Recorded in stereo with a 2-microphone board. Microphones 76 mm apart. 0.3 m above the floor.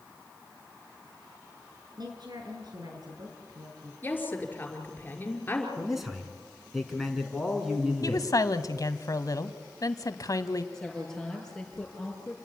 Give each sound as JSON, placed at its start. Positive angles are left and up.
{"t": 2.0, "sound": "a woman speaking", "side_deg": -60, "distance_m": 5.5}
{"t": 4.0, "sound": "a woman speaking", "side_deg": 25, "distance_m": 5.5}
{"t": 5.8, "sound": "a man speaking", "side_deg": 0, "distance_m": 4.0}
{"t": 8.0, "sound": "a woman speaking", "side_deg": 50, "distance_m": 1.6}
{"t": 10.7, "sound": "a woman speaking", "side_deg": 5, "distance_m": 7.5}